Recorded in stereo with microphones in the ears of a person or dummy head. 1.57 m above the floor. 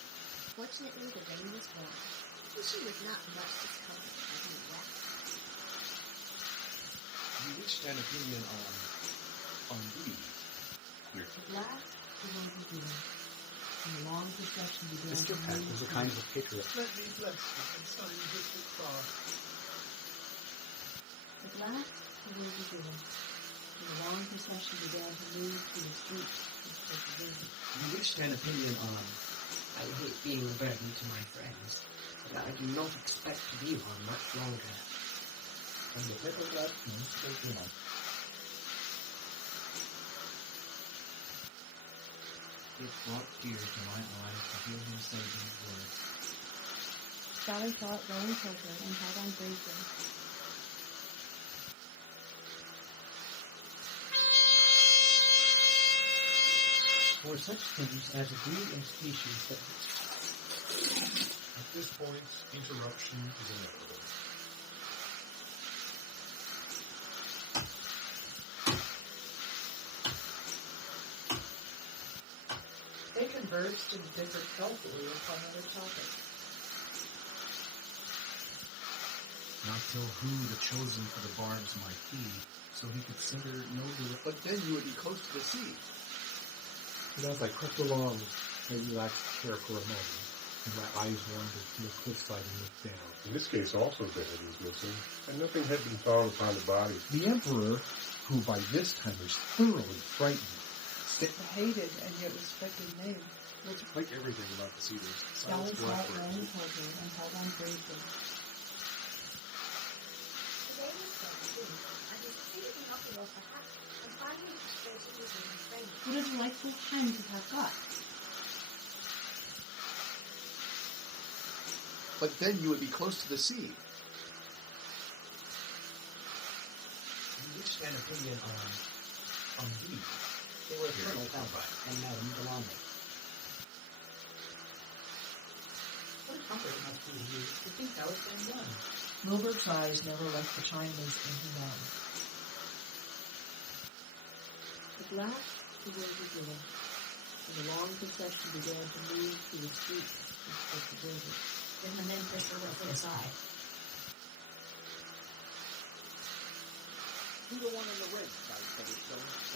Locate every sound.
0.6 s a woman speaking: 60° right (ahead or behind), 0.5 m
7.4 s a man speaking: 25° left (ahead or behind), 0.8 m
11.3 s a woman speaking: 40° left (ahead or behind), 0.8 m
15.1 s a man speaking: 35° left (ahead or behind), 0.5 m
16.7 s a man speaking: 70° right (ahead or behind), 1.5 m
21.4 s a woman speaking: 45° right (ahead or behind), 1.3 m
27.7 s a man speaking: 50° right (ahead or behind), 1.3 m
29.7 s a man speaking: 65° right (ahead or behind), 1.6 m
35.9 s a man speaking: 85° right, 1.3 m
42.8 s a man speaking: 55° right (ahead or behind), 1.3 m
47.5 s a woman speaking: 15° right (ahead or behind), 0.5 m
54.1 s a trumpet: 5° left (ahead or behind), 0.7 m
57.2 s a man speaking: 30° right (ahead or behind), 0.7 m
59.8 s tape being pulled: 60° right (ahead or behind), 1.3 m
61.5 s a man speaking: 75° right (ahead or behind), 1.5 m
67.5 s an alarm clock: 30° right (ahead or behind), 1.1 m
73.2 s a woman speaking: 65° right (ahead or behind), 1.4 m
79.6 s a man speaking: 75° right (ahead or behind), 1.9 m
84.2 s a man speaking: 45° right (ahead or behind), 0.6 m
87.2 s a man speaking: 10° right (ahead or behind), 0.5 m
93.2 s a man speaking: 80° right, 1.2 m
97.1 s a man speaking: 20° left (ahead or behind), 0.5 m
101.4 s a woman speaking: 20° left (ahead or behind), 0.8 m
103.9 s a man speaking: 55° left (ahead or behind), 0.8 m
105.5 s a woman speaking: 50° right (ahead or behind), 1.2 m
110.7 s a woman speaking: 55° right (ahead or behind), 1.5 m
116.0 s a woman speaking: 50° right (ahead or behind), 1.7 m
122.2 s a man speaking: 25° right (ahead or behind), 0.5 m
127.4 s a man speaking: 70° right (ahead or behind), 1.5 m
130.7 s a man speaking: 65° right (ahead or behind), 1.4 m
136.3 s a man speaking: 65° right (ahead or behind), 1.4 m
139.2 s a woman speaking: 75° right (ahead or behind), 1.8 m
145.0 s a woman speaking: 40° left (ahead or behind), 0.5 m
151.8 s a woman speaking: 75° right (ahead or behind), 1.5 m
157.5 s a man speaking: 35° right (ahead or behind), 0.5 m